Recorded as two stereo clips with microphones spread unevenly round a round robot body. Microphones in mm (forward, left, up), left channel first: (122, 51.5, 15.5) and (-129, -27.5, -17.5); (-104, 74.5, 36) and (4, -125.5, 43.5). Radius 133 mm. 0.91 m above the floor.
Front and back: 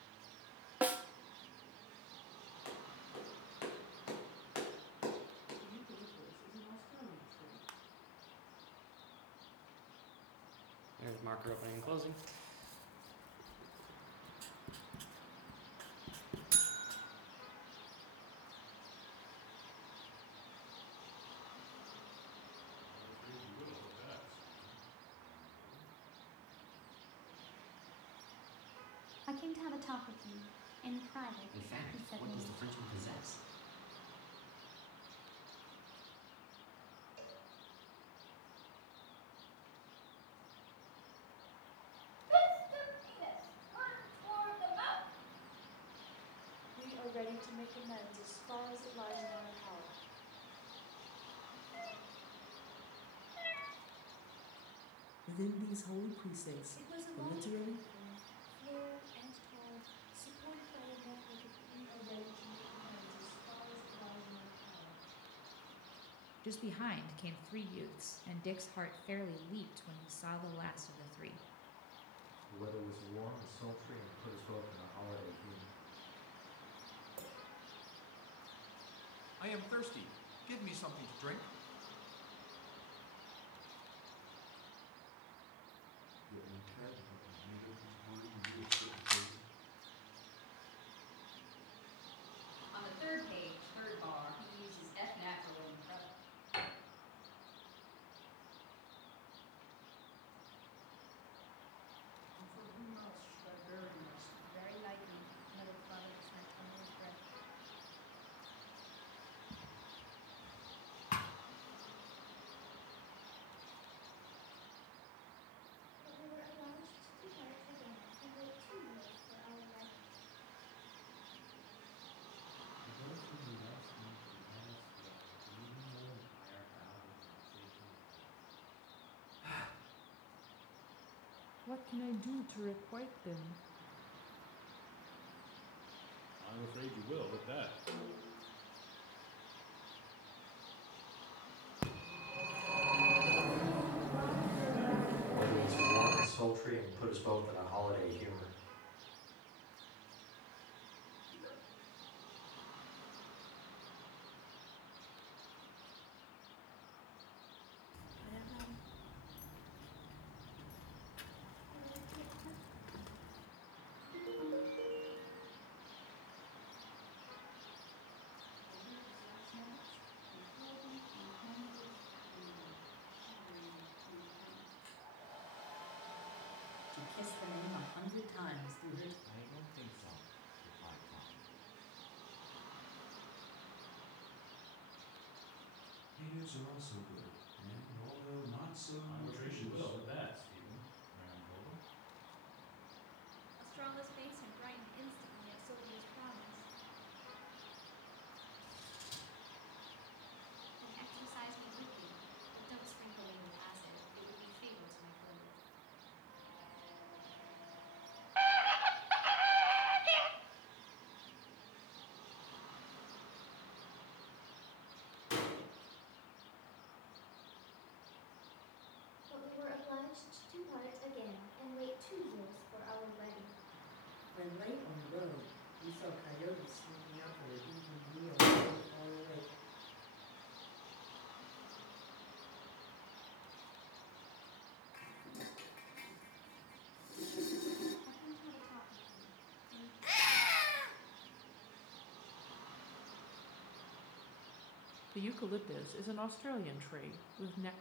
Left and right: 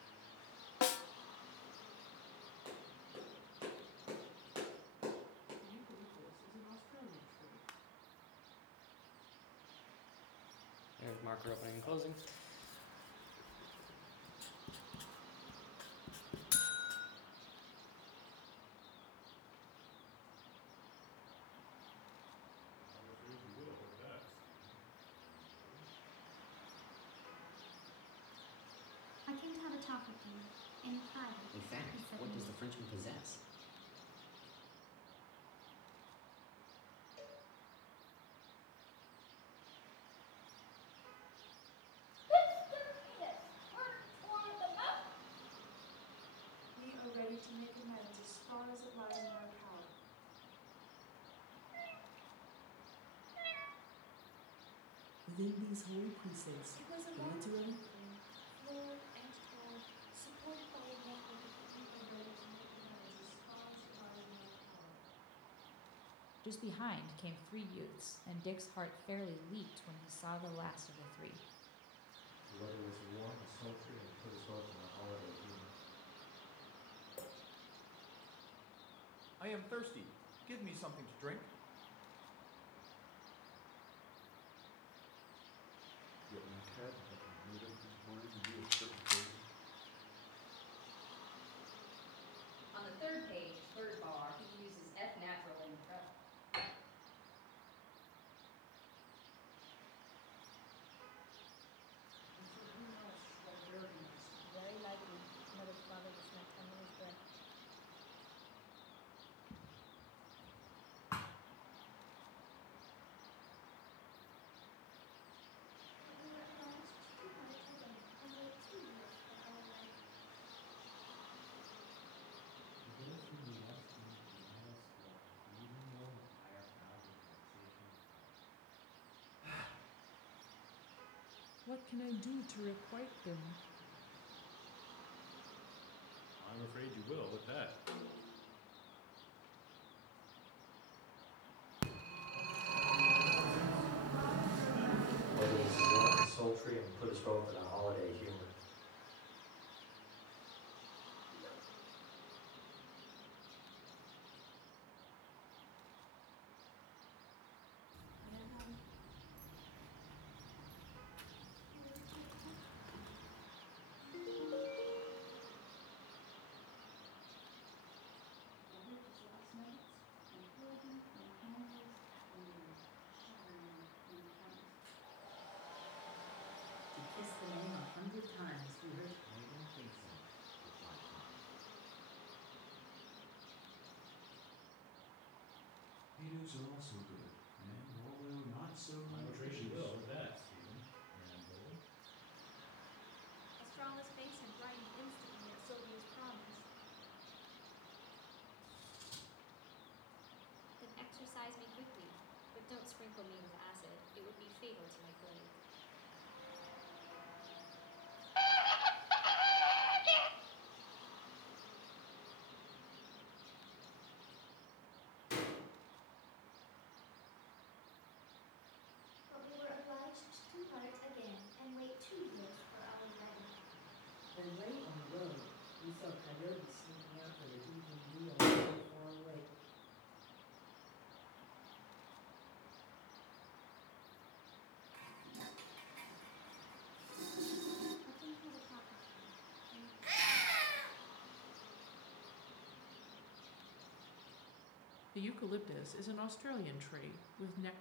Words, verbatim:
There's marker opening and closing. I came to have a talk with you, in private. In fact, what does the Frenchman possess? We are ready to make amends as far as it lies in our power. Within these holy precincts, the literary floor and tall, supported by a network of we are ready to make amends as far as it lies in our power. Just behind came three youths, and Dick's heart fairly leaped when he saw the last of the three. The weather was warm and sultry and put us both in a holiday humor. I am thirsty. Give me something to drink. Get my cat, but I made up this morning to do a certain thing. On the third page, third bar, he uses F natural in the prep. Very likely, another father just went under his breath. What can I do to requite them? I'm afraid you will at that. Whether it's warm and sultry and put us both in a holiday humor. Kiss the name a hundred times through her. I don't think so. With my tongue. Natives are also good, and although not so. I'm afraid you will with that, Stephen. And Estralla's face had brightened instantly at Sylvia's promise. Then exercise me with you, but don't sprinkle me with acid. It would be fatal to my clothes. To part again and wait two years for our wedding. When late on the road, we saw coyotes sneaking out for their evening meal far away. The eucalyptus is an Australian tree with neck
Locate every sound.
0.8 s a snare drum: 110° left, 0.6 m
2.6 s a clap: 10° left, 4 m
5.6 s a woman speaking: 70° left, 4 m
7.7 s crushing: 155° right, 1.2 m
11.0 s writing: 155° left, 0.7 m
16.5 s a buzzer: 140° left, 1.2 m
22.9 s a man speaking: 55° left, 3 m
29.3 s a woman speaking: 80° right, 1.6 m
31.5 s a man speaking: 175° left, 1.9 m
37.2 s a cowbell: 165° left, 3 m
42.3 s a shout: 175° right, 1.9 m
46.8 s a woman speaking: 50° right, 2.0 m
49.1 s a cat meowing: 65° right, 0.6 m
55.3 s a woman speaking: 35° right, 1.2 m
56.8 s a woman speaking: 110° right, 1.3 m
61.7 s a woman speaking: 75° left, 5 m
66.4 s a woman speaking: 65° left, 0.8 m
72.5 s a man speaking: 35° left, 4.5 m
77.2 s a clink: 175° left, 3 m
79.4 s a man speaking: 20° left, 1.2 m
86.3 s a man speaking: 160° right, 1.6 m
88.4 s a rattle: 105° left, 1.1 m
92.7 s a woman speaking: 40° left, 5.5 m
96.5 s a piano: 50° right, 2.5 m
102.4 s a man speaking: 55° left, 3 m
104.4 s a woman speaking: 170° right, 1.3 m
109.5 s footsteps: 175° left, 1.6 m; by 110.8 s 160° right, 2 m
111.1 s a thud: 40° left, 1.0 m
116.0 s a woman speaking: 135° left, 4 m
122.8 s a man speaking: 60° left, 2.5 m
129.4 s a gasp: straight ahead, 4.5 m
131.7 s a woman speaking: 110° left, 0.6 m
136.4 s a man speaking: 140° left, 1.5 m
137.9 s a snare drum: 135° left, 1.6 m
141.8 s a phone ringing: 80° right, 0.6 m
145.3 s a man speaking: 20° left, 6 m
151.2 s a giggle: 45° left, 4 m
157.9 s a child speaking: 25° right, 0.8 m
164.0 s a ringtone: 155° left, 1.9 m
168.6 s a woman speaking: 40° left, 2.5 m
174.8 s a hair dryer: 15° left, 4 m
176.9 s a man speaking: 5° right, 1.6 m
179.2 s a man speaking: 20° left, 1.2 m
186.2 s a man speaking: 40° left, 3 m
189.1 s a man speaking: straight ahead, 3.5 m
193.6 s a woman speaking: 150° left, 1.9 m
198.6 s scissors: 35° left, 6 m
200.8 s a woman speaking: 170° right, 2 m
206.3 s a squeak: 160° left, 2.5 m
208.4 s a scream: 145° left, 0.9 m
215.3 s a door slam: 65° left, 2 m
219.3 s a woman speaking: 90° left, 3.5 m
224.3 s a woman speaking: 20° left, 6 m
228.4 s a door slam: 40° left, 1.4 m
234.9 s dishes clattering: 45° right, 0.8 m
238.1 s a woman speaking: 30° left, 1.4 m
240.0 s a scream: 15° right, 2 m
245.2 s a woman speaking: 105° left, 1.0 m